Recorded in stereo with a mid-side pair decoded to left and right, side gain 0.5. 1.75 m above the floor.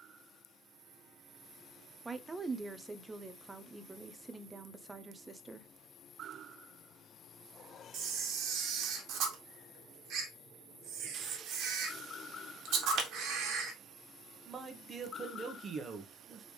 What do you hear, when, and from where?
2.0 s a woman speaking: 20° right, 0.7 m
7.9 s a camera shutter: 70° right, 1.5 m
14.5 s a man speaking: 35° right, 1.1 m